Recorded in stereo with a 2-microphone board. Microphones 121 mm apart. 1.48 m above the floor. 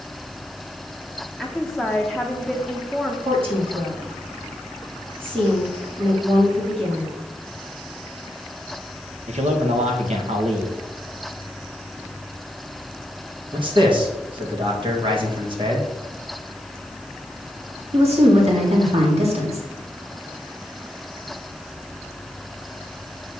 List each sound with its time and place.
1.4 s a woman speaking: centre (ahead or behind), 0.9 m
3.2 s a woman speaking: 50° right (ahead or behind), 3 m
9.3 s a man speaking: 65° right (ahead or behind), 1.6 m
13.5 s a man speaking: 40° right (ahead or behind), 2 m
17.9 s a woman speaking: 55° right (ahead or behind), 2.5 m